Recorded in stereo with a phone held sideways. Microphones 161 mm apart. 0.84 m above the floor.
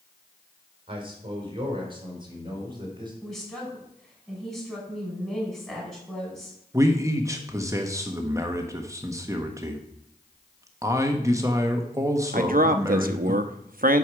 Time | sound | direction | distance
0.9 | a man speaking | 35° right (ahead or behind) | 3.5 m
3.2 | a woman speaking | 5° left (ahead or behind) | 6 m
6.7 | a man speaking | 20° right (ahead or behind) | 1.2 m
12.3 | a man speaking | 65° right (ahead or behind) | 0.9 m